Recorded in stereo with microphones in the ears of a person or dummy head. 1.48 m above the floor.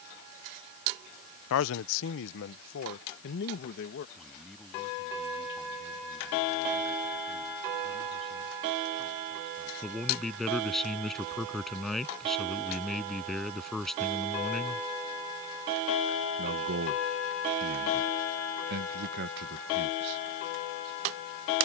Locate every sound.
1.5 s a man speaking: 80° left; by 4.0 s 60° left (ahead or behind)
4.2 s a man speaking: 5° left (ahead or behind)
9.8 s a man speaking: centre (ahead or behind)
16.4 s a man speaking: 60° right (ahead or behind)